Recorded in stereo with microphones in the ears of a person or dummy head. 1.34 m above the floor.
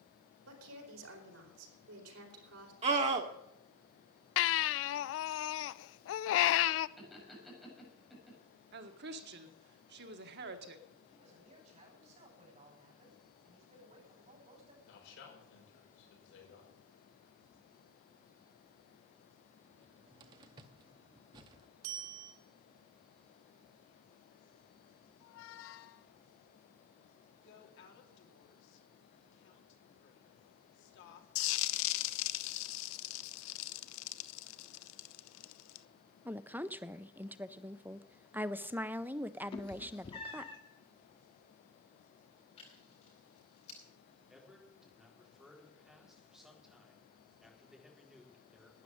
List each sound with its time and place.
0.5 s a woman speaking: 85° right, 4.5 m
2.8 s a scream: 40° right (ahead or behind), 1.1 m
4.4 s a baby crying: 70° left (ahead or behind), 0.5 m
7.0 s laughter: centre (ahead or behind), 7 m
8.7 s a woman speaking: 60° right (ahead or behind), 1.6 m
11.1 s a man speaking: 40° right (ahead or behind), 9 m
14.9 s a man speaking: 70° left (ahead or behind), 5.5 m
19.7 s a cupboard door: 25° right (ahead or behind), 0.9 m
21.8 s a bell: 80° right, 3 m
25.2 s a squeak: 70° left (ahead or behind), 0.8 m
27.4 s a woman speaking: 65° left (ahead or behind), 3 m
31.4 s frying: 80° left, 0.8 m
36.2 s a woman speaking: 10° right (ahead or behind), 0.5 m
39.5 s a cat meowing: 30° left (ahead or behind), 1.6 m
42.6 s tearing paper: 35° left (ahead or behind), 9.5 m
44.3 s a man speaking: centre (ahead or behind), 4 m